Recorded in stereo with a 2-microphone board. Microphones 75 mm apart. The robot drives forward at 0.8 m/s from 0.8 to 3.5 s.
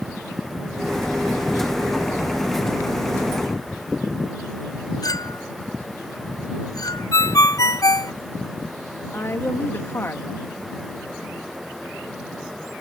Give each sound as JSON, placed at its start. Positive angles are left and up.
{"t": 5.0, "sound": "a clink", "side_deg": 65}
{"t": 7.1, "sound": "a ringtone", "side_deg": 50}
{"t": 9.1, "sound": "a woman speaking", "side_deg": 35}